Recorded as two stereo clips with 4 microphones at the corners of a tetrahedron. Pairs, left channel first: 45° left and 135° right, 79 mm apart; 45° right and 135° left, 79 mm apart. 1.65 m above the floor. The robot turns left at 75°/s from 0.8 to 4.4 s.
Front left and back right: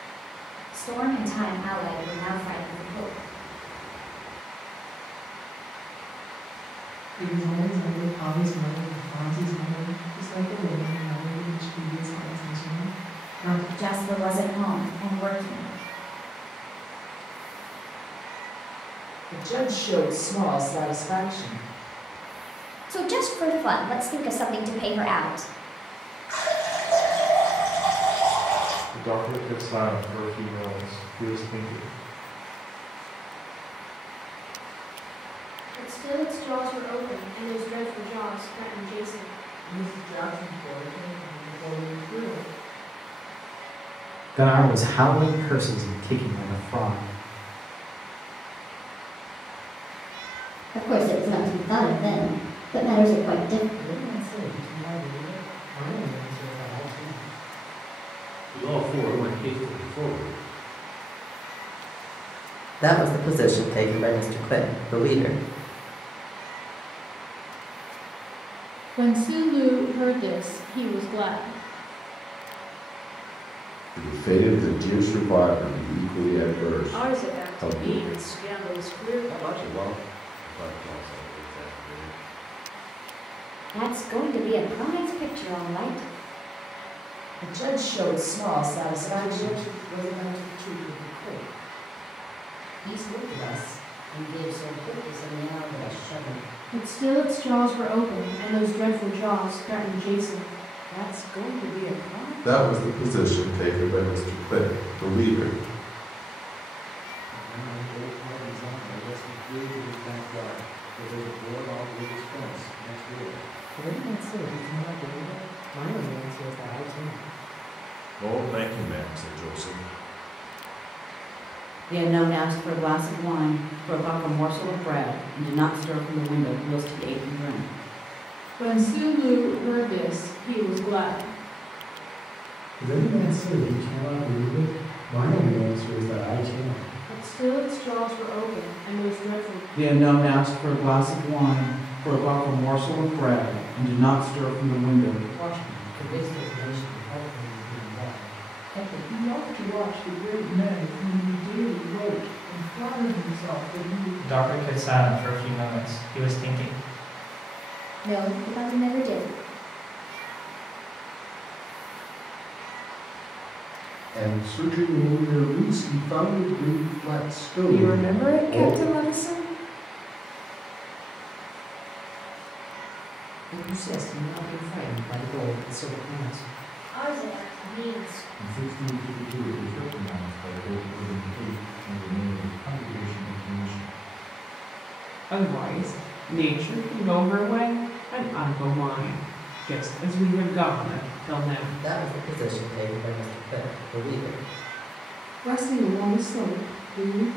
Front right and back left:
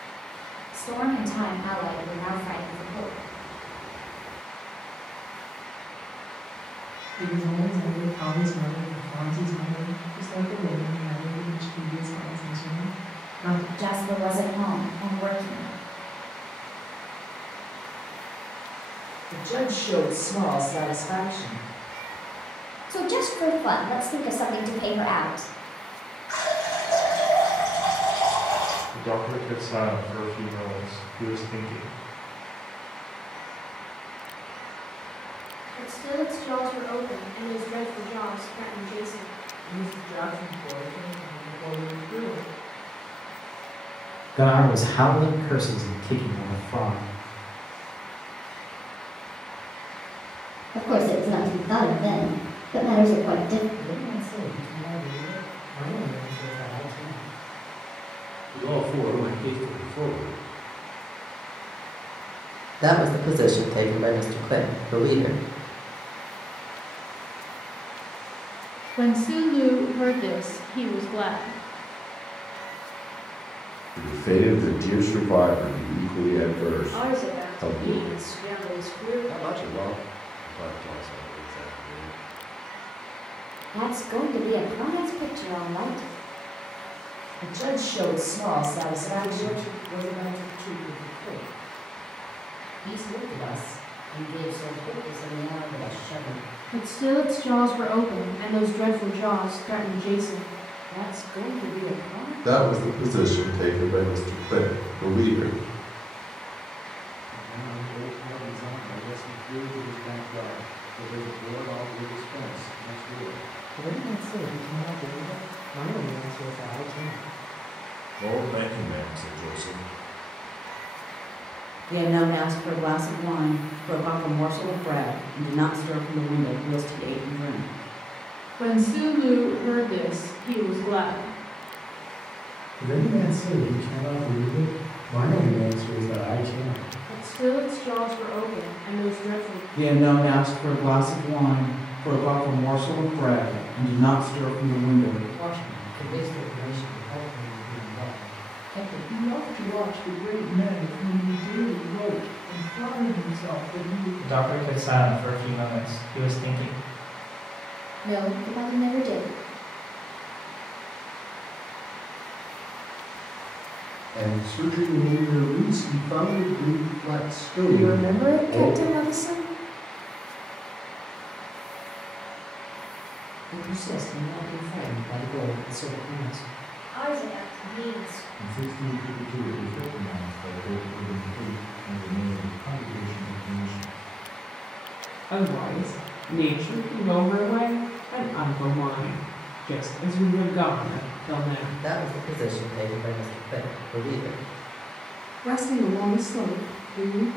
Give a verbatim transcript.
Storm and Time allied were now fighting for hope. It is always like how his mother and Fonzie's mother, just like the woman and mother in each previous conversation. Now, Jasper was at home and working. The judge showed small satisfaction. So just for fun, let's think of something to pay her out. The doctor kept silent for a few moments. He was thinking. But still its jaws were open, and those dreadful jaws threatened Jason. Missus Jackson's boyfriend before he was through. Gunnar was howling curses and kicking like a frog. Of course, it was not to be thought of then, but matters are quite different. We all four went hastily forward. That was the position taken by Mister Clinton, the leader. When Sulu heard this, he was glad. The fate of the dear survivor be equally adverse. I was about to be the scandalous clear. How much it was? That's going to be a prize picture, all right. The judge showed small satisfaction. Was about to treat with the court. He's looked at us and gave some purpose and now they are shoving. But still its jaws were open, and those dreadful jaws threatened Jason. That's going to be a prize. That was the position taken by Mister Clinton, the leader. Oh, thank you, ma'am, said Joseph. The unknown asked for a glass of wine, broke off a morsel of bread, and did not stir from the window whilst he ate and drank. When Sulu heard this, he was glad. Did any man say he cannot believe it? My only answer is that I can. But still its jaws were open, and those dreadful... The unknown asked for a glass of wine, broke off a morsel of bread, and did not stir from the window. Watchmen convinced the nation of help him in being alive. Captain, he loved to watch the great men of whom he daily wrote and flattered himself that he was... The doctor kept silent for a few moments. He was thinking. No, the body never did. And searching among their roots, he found a great flat stone. Do you remember it, Captain Levison? They persist in not being frightened by the gold and silver coins. Isaac means. In sixteen fifty-two, it was recognized by the Old Urban Faith under the name of Congregation of the Mission. Otherwise, nature can go her way, and I go mine, just as we have gone up till now. That was the position taken by Mister Clinton, the leader. Resting along the slope,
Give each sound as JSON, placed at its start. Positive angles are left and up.
{"t": 0.7, "sound": "a woman speaking", "azimuth_deg": 15, "distance_m": 1.4}
{"t": 7.2, "sound": "a woman speaking", "azimuth_deg": 70, "distance_m": 1.5}
{"t": 13.8, "sound": "a woman speaking", "azimuth_deg": 115, "distance_m": 0.9}
{"t": 19.3, "sound": "a woman speaking", "azimuth_deg": 15, "distance_m": 1.1}
{"t": 22.9, "sound": "a woman speaking", "azimuth_deg": -40, "distance_m": 0.7}
{"t": 26.3, "sound": "a running tap", "azimuth_deg": -15, "distance_m": 1.3}
{"t": 28.9, "sound": "a man speaking", "azimuth_deg": -135, "distance_m": 1.2}
{"t": 35.8, "sound": "a woman speaking", "azimuth_deg": -95, "distance_m": 1.5}
{"t": 39.6, "sound": "a woman speaking", "azimuth_deg": 15, "distance_m": 1.3}
{"t": 44.4, "sound": "a man speaking", "azimuth_deg": -80, "distance_m": 1.0}
{"t": 50.7, "sound": "a woman speaking", "azimuth_deg": 90, "distance_m": 1.4}
{"t": 53.8, "sound": "a man speaking", "azimuth_deg": -115, "distance_m": 1.4}
{"t": 58.5, "sound": "a man speaking", "azimuth_deg": 145, "distance_m": 0.8}
{"t": 62.8, "sound": "a man speaking", "azimuth_deg": 110, "distance_m": 0.6}
{"t": 69.0, "sound": "a woman speaking", "azimuth_deg": -125, "distance_m": 0.5}
{"t": 74.0, "sound": "a man speaking", "azimuth_deg": 5, "distance_m": 0.6}
{"t": 76.9, "sound": "a woman speaking", "azimuth_deg": 130, "distance_m": 0.8}
{"t": 79.3, "sound": "a man speaking", "azimuth_deg": -130, "distance_m": 0.5}
{"t": 83.7, "sound": "a woman speaking", "azimuth_deg": 115, "distance_m": 0.8}
{"t": 87.4, "sound": "a woman speaking", "azimuth_deg": 180, "distance_m": 0.9}
{"t": 89.0, "sound": "a man speaking", "azimuth_deg": -155, "distance_m": 0.9}
{"t": 92.8, "sound": "a woman speaking", "azimuth_deg": 25, "distance_m": 1.2}
{"t": 96.7, "sound": "a woman speaking", "azimuth_deg": -75, "distance_m": 1.6}
{"t": 100.9, "sound": "a woman speaking", "azimuth_deg": 105, "distance_m": 0.6}
{"t": 102.5, "sound": "a man speaking", "azimuth_deg": 100, "distance_m": 0.9}
{"t": 107.3, "sound": "a man speaking", "azimuth_deg": 130, "distance_m": 1.6}
{"t": 113.8, "sound": "a man speaking", "azimuth_deg": 25, "distance_m": 0.6}
{"t": 118.2, "sound": "a man speaking", "azimuth_deg": 145, "distance_m": 0.6}
{"t": 121.9, "sound": "a woman speaking", "azimuth_deg": 165, "distance_m": 0.7}
{"t": 128.6, "sound": "a woman speaking", "azimuth_deg": 70, "distance_m": 2.0}
{"t": 132.8, "sound": "a man speaking", "azimuth_deg": 30, "distance_m": 1.2}
{"t": 137.1, "sound": "a woman speaking", "azimuth_deg": 10, "distance_m": 0.5}
{"t": 139.8, "sound": "a woman speaking", "azimuth_deg": -35, "distance_m": 1.6}
{"t": 145.3, "sound": "a man speaking", "azimuth_deg": 120, "distance_m": 2.0}
{"t": 149.1, "sound": "a woman speaking", "azimuth_deg": -80, "distance_m": 1.4}
{"t": 154.2, "sound": "a man speaking", "azimuth_deg": 140, "distance_m": 1.4}
{"t": 158.0, "sound": "a woman speaking", "azimuth_deg": 170, "distance_m": 0.7}
{"t": 164.1, "sound": "a man speaking", "azimuth_deg": 125, "distance_m": 1.9}
{"t": 167.7, "sound": "a woman speaking", "azimuth_deg": 105, "distance_m": 0.5}
{"t": 173.5, "sound": "a man speaking", "azimuth_deg": -10, "distance_m": 1.0}
{"t": 176.9, "sound": "a woman speaking", "azimuth_deg": 25, "distance_m": 1.2}
{"t": 178.4, "sound": "a man speaking", "azimuth_deg": -65, "distance_m": 1.4}
{"t": 185.3, "sound": "a woman speaking", "azimuth_deg": -55, "distance_m": 0.6}
{"t": 191.8, "sound": "a man speaking", "azimuth_deg": -150, "distance_m": 0.9}
{"t": 195.4, "sound": "a woman speaking", "azimuth_deg": -140, "distance_m": 0.9}